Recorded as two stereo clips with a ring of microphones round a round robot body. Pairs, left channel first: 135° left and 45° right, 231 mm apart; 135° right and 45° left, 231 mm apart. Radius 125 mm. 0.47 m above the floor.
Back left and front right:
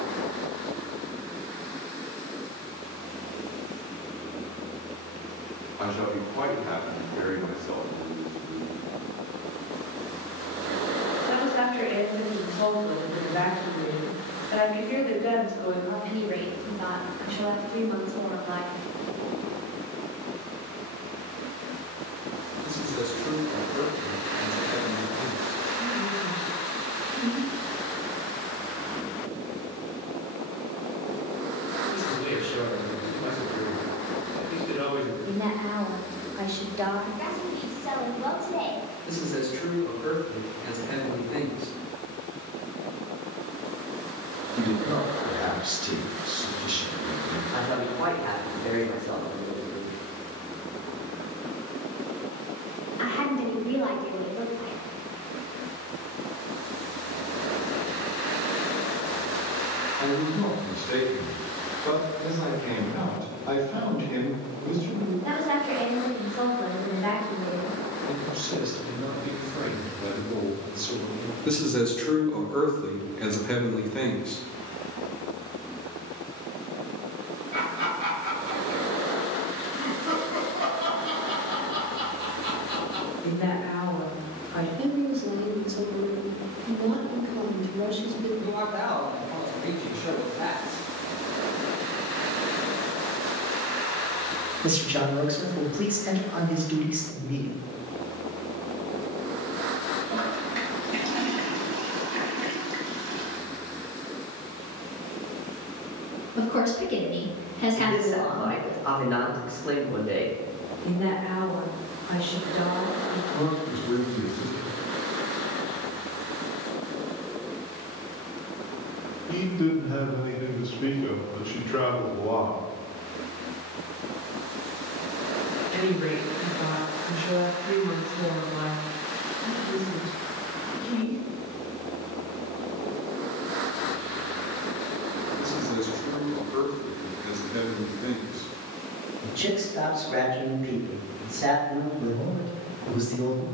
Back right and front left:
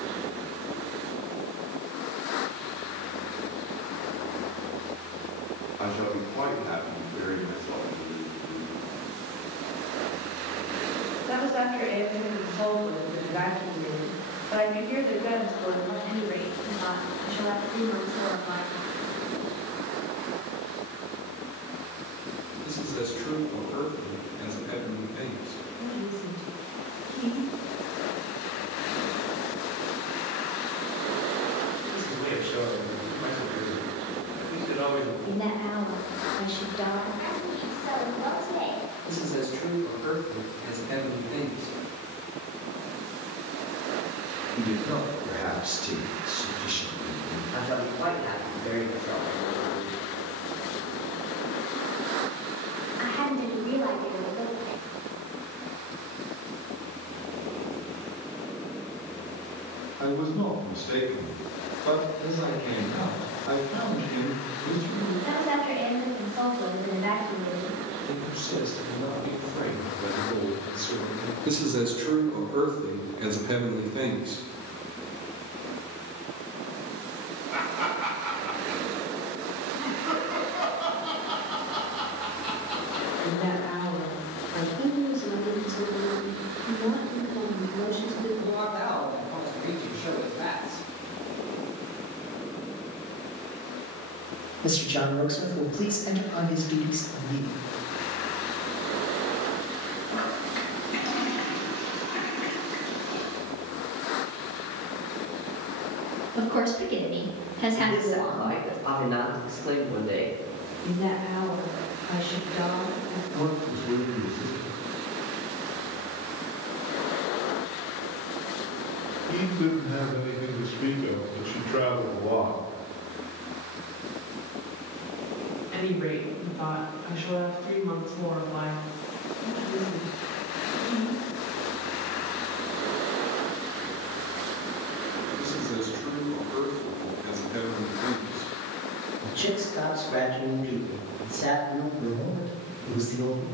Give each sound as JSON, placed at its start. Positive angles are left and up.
{"t": 5.8, "sound": "a man speaking", "azimuth_deg": -140, "distance_m": 1.5}
{"t": 11.3, "sound": "a woman speaking", "azimuth_deg": 140, "distance_m": 1.1}
{"t": 16.0, "sound": "a woman speaking", "azimuth_deg": -100, "distance_m": 1.6}
{"t": 22.6, "sound": "a man speaking", "azimuth_deg": -105, "distance_m": 1.7}
{"t": 25.8, "sound": "a woman speaking", "azimuth_deg": -100, "distance_m": 1.0}
{"t": 31.8, "sound": "a man speaking", "azimuth_deg": 120, "distance_m": 1.1}
{"t": 35.2, "sound": "a woman speaking", "azimuth_deg": -100, "distance_m": 0.7}
{"t": 37.2, "sound": "a woman speaking", "azimuth_deg": -175, "distance_m": 1.8}
{"t": 39.0, "sound": "a man speaking", "azimuth_deg": -155, "distance_m": 1.8}
{"t": 44.6, "sound": "a man speaking", "azimuth_deg": -30, "distance_m": 0.7}
{"t": 47.5, "sound": "a man speaking", "azimuth_deg": -165, "distance_m": 1.9}
{"t": 53.0, "sound": "a woman speaking", "azimuth_deg": -160, "distance_m": 1.7}
{"t": 60.0, "sound": "a man speaking", "azimuth_deg": -150, "distance_m": 1.5}
{"t": 65.2, "sound": "a woman speaking", "azimuth_deg": -155, "distance_m": 1.7}
{"t": 68.1, "sound": "a man speaking", "azimuth_deg": -90, "distance_m": 0.9}
{"t": 71.5, "sound": "a man speaking", "azimuth_deg": 55, "distance_m": 0.7}
{"t": 77.5, "sound": "laughter", "azimuth_deg": -40, "distance_m": 1.4}
{"t": 83.2, "sound": "a woman speaking", "azimuth_deg": 145, "distance_m": 1.7}
{"t": 84.8, "sound": "a woman speaking", "azimuth_deg": -65, "distance_m": 0.7}
{"t": 88.4, "sound": "a man speaking", "azimuth_deg": 180, "distance_m": 1.5}
{"t": 94.6, "sound": "a man speaking", "azimuth_deg": -115, "distance_m": 0.7}
{"t": 100.1, "sound": "a toilet flushing", "azimuth_deg": -85, "distance_m": 0.7}
{"t": 106.4, "sound": "a woman speaking", "azimuth_deg": 95, "distance_m": 1.1}
{"t": 107.8, "sound": "a man speaking", "azimuth_deg": -155, "distance_m": 1.3}
{"t": 110.8, "sound": "a woman speaking", "azimuth_deg": -175, "distance_m": 1.6}
{"t": 113.3, "sound": "a man speaking", "azimuth_deg": 150, "distance_m": 1.6}
{"t": 119.3, "sound": "a man speaking", "azimuth_deg": -165, "distance_m": 0.9}
{"t": 125.7, "sound": "a woman speaking", "azimuth_deg": -175, "distance_m": 1.9}
{"t": 129.4, "sound": "a woman speaking", "azimuth_deg": -140, "distance_m": 1.3}
{"t": 135.4, "sound": "a man speaking", "azimuth_deg": -5, "distance_m": 0.7}
{"t": 139.2, "sound": "a man speaking", "azimuth_deg": -85, "distance_m": 1.7}
{"t": 142.0, "sound": "a man speaking", "azimuth_deg": -95, "distance_m": 1.4}